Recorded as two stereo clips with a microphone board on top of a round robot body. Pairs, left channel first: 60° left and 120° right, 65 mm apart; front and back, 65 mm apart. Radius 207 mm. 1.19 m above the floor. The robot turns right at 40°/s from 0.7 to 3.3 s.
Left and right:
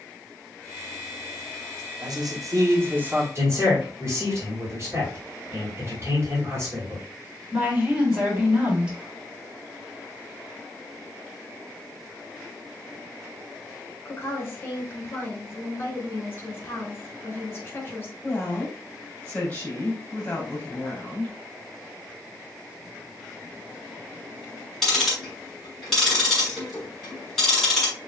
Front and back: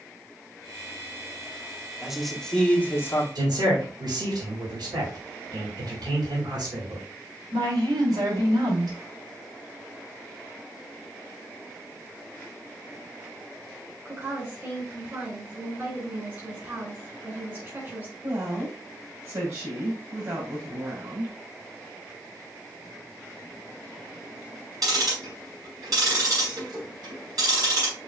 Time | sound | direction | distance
2.0 | a man speaking | 95° right | 1.3 m
3.4 | a man speaking | straight behind | 2.5 m
7.5 | a woman speaking | 165° left | 2.5 m
14.1 | a woman speaking | 125° left | 2.5 m
18.2 | a woman speaking | 130° left | 3 m
24.8 | ticking | 145° left | 3.5 m